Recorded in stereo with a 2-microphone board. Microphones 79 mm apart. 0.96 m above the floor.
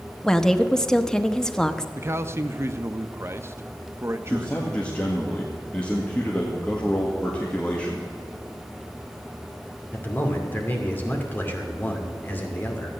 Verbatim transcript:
While David was still tending his flocks, the cow seems reasonably priced for it. To savages generally, it is imputed a guttural articulation. At the moment, there may be as much pleasure in one as in the other.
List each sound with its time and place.
0.2 s a woman speaking: 10° left (ahead or behind), 0.8 m
1.9 s a man speaking: 35° right (ahead or behind), 0.7 m
4.3 s a man speaking: 15° left (ahead or behind), 1.7 m
9.9 s a man speaking: 25° left (ahead or behind), 2.5 m